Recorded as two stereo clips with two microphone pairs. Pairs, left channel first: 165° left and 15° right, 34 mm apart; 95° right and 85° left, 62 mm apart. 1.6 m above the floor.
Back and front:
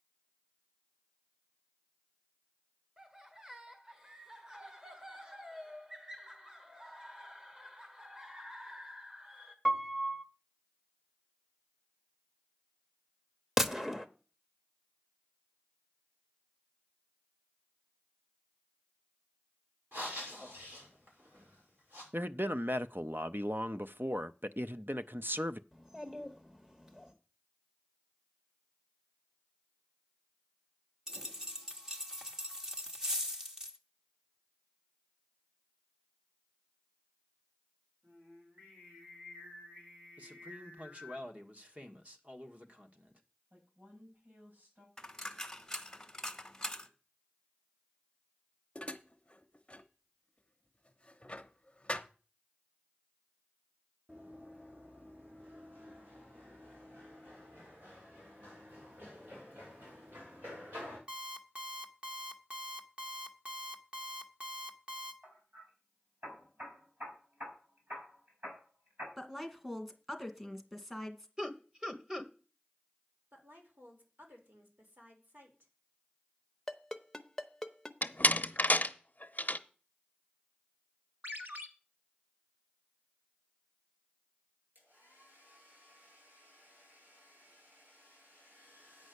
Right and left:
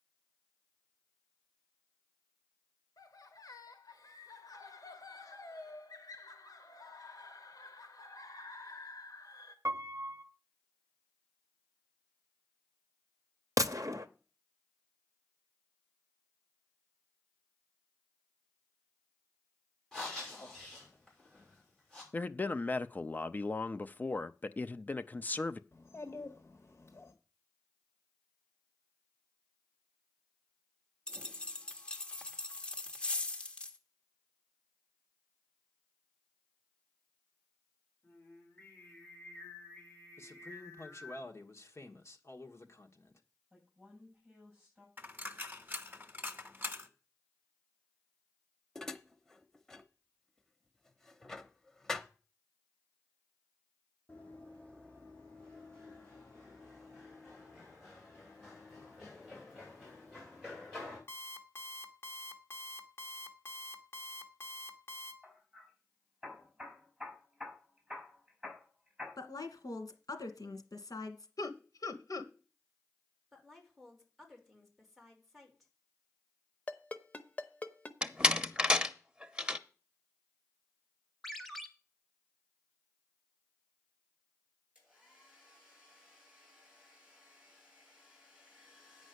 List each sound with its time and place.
3.0 s laughter: 85° right, 1.1 m
9.7 s a piano: 65° left, 0.8 m
13.6 s a gunshot: 60° left, 0.7 m
19.9 s breathing: 15° right, 6.5 m
22.1 s a man speaking: 35° right, 0.5 m
25.7 s a child speaking: 80° right, 1.4 m
31.1 s a dropped coin: 55° right, 1.1 m
38.0 s singing: 35° right, 4.5 m
40.2 s a man speaking: 60° right, 1.4 m
43.5 s a woman speaking: straight ahead, 8 m
45.0 s a dropped coin: 90° left, 1.0 m
48.8 s dishes clattering: 170° right, 0.7 m
54.1 s running footsteps: 35° right, 2.5 m; by 61.0 s 10° right, 7.5 m
61.1 s an alarm clock: 60° right, 1.4 m
65.2 s hammering: straight ahead, 6 m
69.2 s a woman speaking: 95° right, 1.6 m
71.4 s laughter: 85° right, 1.4 m
73.3 s a woman speaking: 5° right, 3.5 m
76.7 s a ringtone: 110° right, 0.9 m
78.0 s a door slam: 150° left, 0.6 m
81.2 s a ringtone: 10° right, 1.1 m
84.8 s a hair dryer: 10° left, 7 m